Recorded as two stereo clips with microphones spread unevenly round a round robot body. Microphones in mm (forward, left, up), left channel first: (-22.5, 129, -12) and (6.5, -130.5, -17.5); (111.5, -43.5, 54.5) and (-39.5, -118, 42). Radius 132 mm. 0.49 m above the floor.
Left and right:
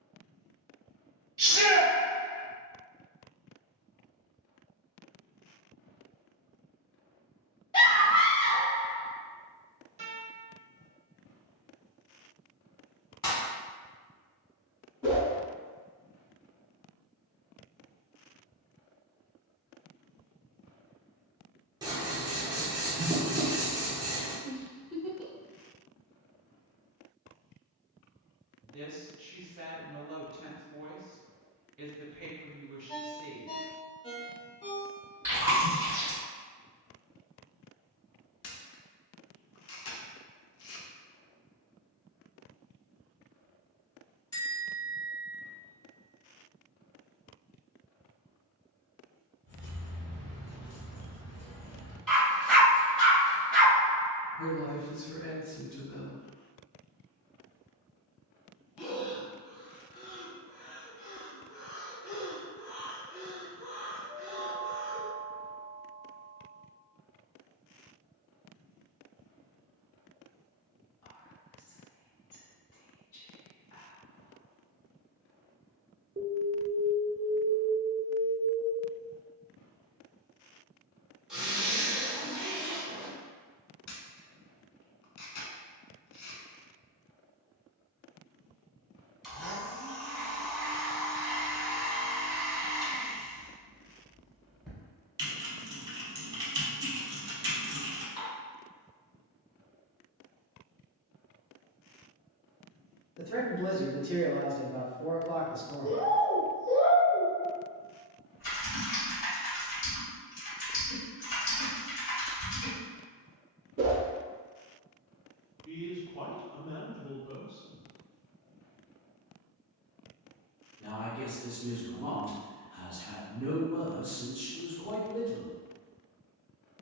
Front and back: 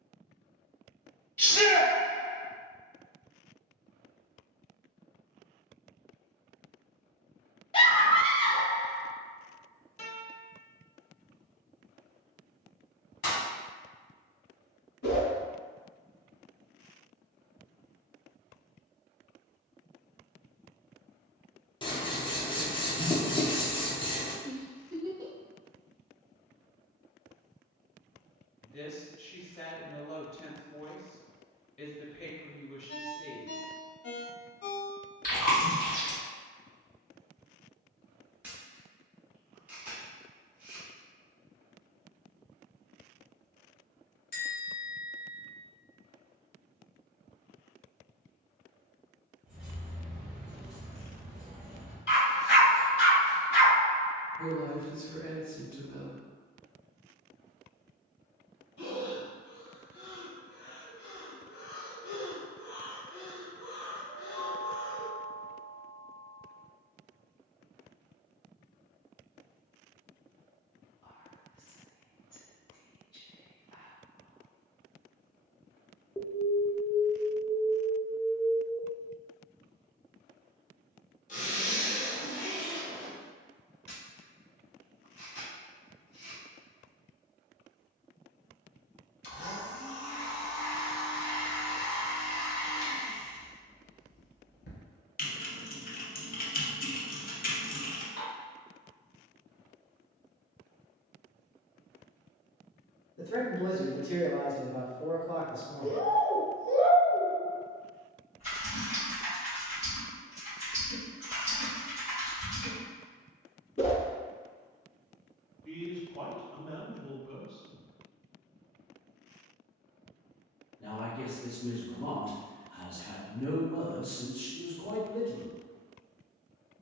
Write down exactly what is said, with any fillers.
This, she said in a low, tense voice, is the paper you wish to see. Her life is her answer to them. The threatened blizzard materialized at about four o'clock this morning. He is quite a manageable person. Now I guess this Miss Grammont has had no words since she was quite little.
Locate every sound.
1.4 s a shout: 45° right, 0.7 m
7.7 s a scream: 45° left, 0.7 m
10.0 s a guitar: 20° right, 0.9 m
13.2 s a pop: 20° left, 1.0 m
15.0 s a whoosh: 10° left, 1.8 m
21.8 s scissors: 20° right, 0.6 m
24.4 s a giggle: 170° right, 0.8 m
28.6 s a woman speaking: 25° right, 1.4 m
32.9 s a ringtone: 25° left, 0.5 m
35.2 s chewing: 5° right, 1.9 m
38.4 s a camera shutter: 130° left, 0.5 m
44.3 s a bell: 25° left, 1.2 m
49.5 s keys jangling: 125° left, 0.9 m
52.1 s a dog barking: 10° left, 1.7 m
54.4 s a woman speaking: 90° left, 1.9 m
58.8 s breathing: 25° left, 1.7 m
64.1 s a chime: 45° right, 1.1 m
71.0 s whispering: 90° left, 1.4 m
76.2 s an alarm: 40° right, 0.5 m
81.3 s a zipper: 5° left, 1.9 m
83.9 s a camera shutter: 75° left, 0.8 m
89.2 s a blender: 5° left, 0.9 m
95.2 s typing on a keyboard: 10° right, 0.7 m
98.2 s dishes clattering: 65° left, 1.1 m
103.2 s a man speaking: 45° left, 1.4 m
105.8 s a bird: 60° left, 1.6 m
108.4 s typing on a keyboard: 85° left, 1.7 m
113.8 s a whoosh: 25° right, 0.7 m
115.7 s a man speaking: 115° left, 0.7 m
120.8 s a man speaking: 40° left, 1.1 m